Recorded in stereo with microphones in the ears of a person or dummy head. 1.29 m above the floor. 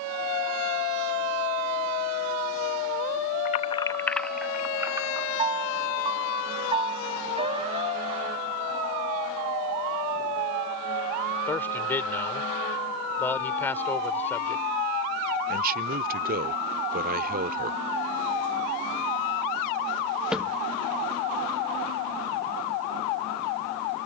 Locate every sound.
3.5 s keys jangling: 40° left (ahead or behind); by 5.3 s 15° right (ahead or behind)
5.4 s a piano: 30° right (ahead or behind)
11.5 s a man speaking: 15° left (ahead or behind)
15.5 s a man speaking: 50° right (ahead or behind)
20.3 s a thud: centre (ahead or behind)